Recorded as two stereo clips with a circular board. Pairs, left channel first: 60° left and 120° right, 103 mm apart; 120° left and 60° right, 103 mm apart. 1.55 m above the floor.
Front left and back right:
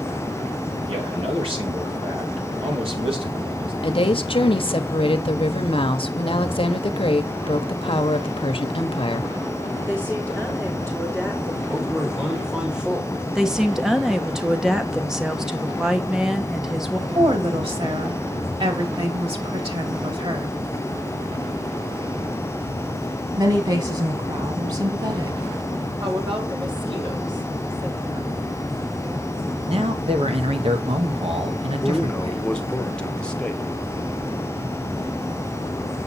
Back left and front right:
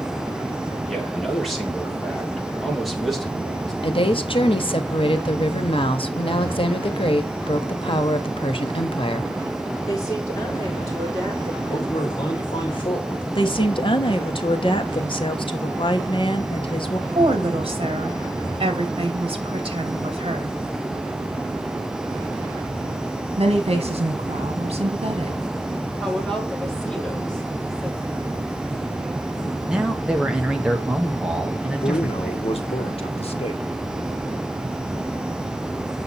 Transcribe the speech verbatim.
Yet another single fact almost mystified. A day's journey separated the river mouths when Alexander the Great broke the power of the Persian Empire. They seemed unable to adapt them. They seemed unable to adapt themselves to the white man and his well, poor little Sarah. Everything was pretended with her. Many faces in the crowd were sympathetic. How about the mosquitoes? Now they were entering their own hall in a different way. Was burnt at the stake.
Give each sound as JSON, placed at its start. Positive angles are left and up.
{"t": 0.9, "sound": "a man speaking", "azimuth_deg": -150, "distance_m": 3.0}
{"t": 3.8, "sound": "a woman speaking", "azimuth_deg": 90, "distance_m": 1.0}
{"t": 9.9, "sound": "a woman speaking", "azimuth_deg": 175, "distance_m": 4.5}
{"t": 11.7, "sound": "a man speaking", "azimuth_deg": 160, "distance_m": 2.5}
{"t": 13.3, "sound": "a woman speaking", "azimuth_deg": 155, "distance_m": 1.2}
{"t": 17.1, "sound": "a woman speaking", "azimuth_deg": -90, "distance_m": 2.0}
{"t": 23.4, "sound": "a woman speaking", "azimuth_deg": -80, "distance_m": 1.8}
{"t": 26.0, "sound": "a woman speaking", "azimuth_deg": -160, "distance_m": 3.0}
{"t": 29.7, "sound": "a man speaking", "azimuth_deg": -140, "distance_m": 1.2}
{"t": 31.8, "sound": "a man speaking", "azimuth_deg": 140, "distance_m": 1.4}